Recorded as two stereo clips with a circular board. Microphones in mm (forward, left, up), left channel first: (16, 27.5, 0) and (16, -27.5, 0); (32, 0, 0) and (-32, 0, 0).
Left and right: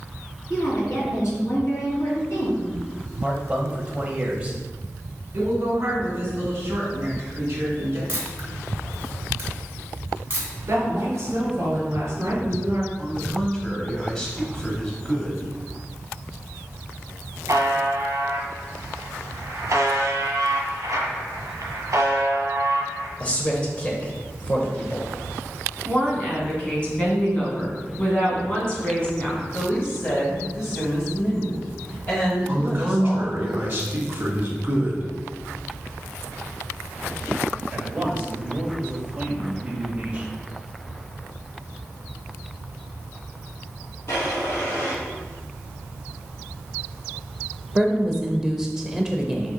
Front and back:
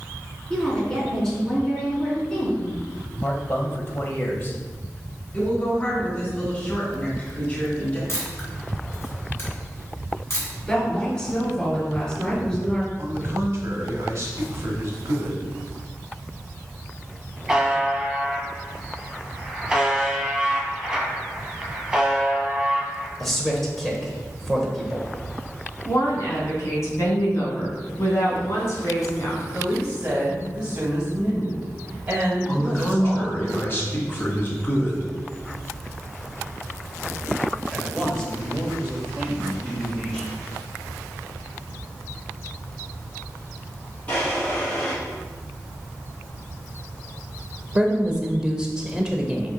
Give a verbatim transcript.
You haven't yet mentioned one very important thing. Mark Bum for twenty years. It will go hard with this little short American creature in the deck. That Mike Snowfaller last night was in our... On the contrary, I speak for his good. A swift kick for the people. One advocates bending over without once raising up. The least said, the soonest mended. And on the contrary, I speak for his good. At once, the waters of flame indignation. Burton was induced to enter the game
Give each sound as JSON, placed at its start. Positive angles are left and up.
{"t": 0.5, "sound": "a woman speaking", "azimuth_deg": 80, "distance_m": 3.0}
{"t": 3.2, "sound": "a man speaking", "azimuth_deg": -35, "distance_m": 1.2}
{"t": 5.3, "sound": "a woman speaking", "azimuth_deg": -60, "distance_m": 2.5}
{"t": 8.1, "sound": "a camera shutter", "azimuth_deg": -40, "distance_m": 3.0}
{"t": 10.7, "sound": "a woman speaking", "azimuth_deg": -75, "distance_m": 3.0}
{"t": 13.0, "sound": "a man speaking", "azimuth_deg": 160, "distance_m": 1.5}
{"t": 17.5, "sound": "a buzzer", "azimuth_deg": -100, "distance_m": 1.4}
{"t": 23.2, "sound": "a man speaking", "azimuth_deg": 85, "distance_m": 1.1}
{"t": 25.9, "sound": "a woman speaking", "azimuth_deg": 25, "distance_m": 2.5}
{"t": 29.5, "sound": "a woman speaking", "azimuth_deg": 115, "distance_m": 2.0}
{"t": 32.5, "sound": "a man speaking", "azimuth_deg": -45, "distance_m": 2.0}
{"t": 37.7, "sound": "a man speaking", "azimuth_deg": -65, "distance_m": 1.5}
{"t": 44.1, "sound": "a drawer", "azimuth_deg": 65, "distance_m": 2.5}
{"t": 47.8, "sound": "a woman speaking", "azimuth_deg": -135, "distance_m": 0.9}